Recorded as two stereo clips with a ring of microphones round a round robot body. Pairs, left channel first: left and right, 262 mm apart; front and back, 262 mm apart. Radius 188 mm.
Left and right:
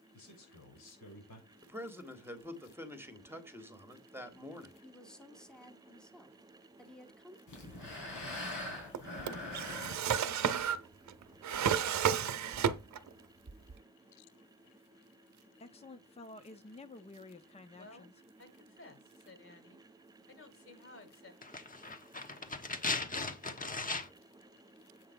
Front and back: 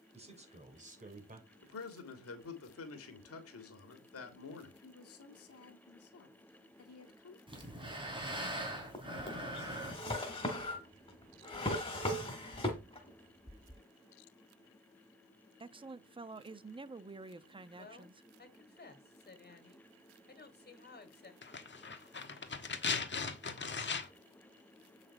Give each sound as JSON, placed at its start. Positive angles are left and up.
{"t": 0.1, "sound": "a man speaking", "azimuth_deg": 115, "distance_m": 4.0}
{"t": 1.6, "sound": "a man speaking", "azimuth_deg": -10, "distance_m": 1.9}
{"t": 4.8, "sound": "a woman speaking", "azimuth_deg": 5, "distance_m": 1.7}
{"t": 7.5, "sound": "breathing", "azimuth_deg": 110, "distance_m": 4.0}
{"t": 8.9, "sound": "a drawer", "azimuth_deg": -75, "distance_m": 0.7}
{"t": 15.6, "sound": "a woman speaking", "azimuth_deg": 130, "distance_m": 0.6}
{"t": 17.8, "sound": "a woman speaking", "azimuth_deg": 50, "distance_m": 2.5}
{"t": 21.4, "sound": "tearing paper", "azimuth_deg": 35, "distance_m": 1.3}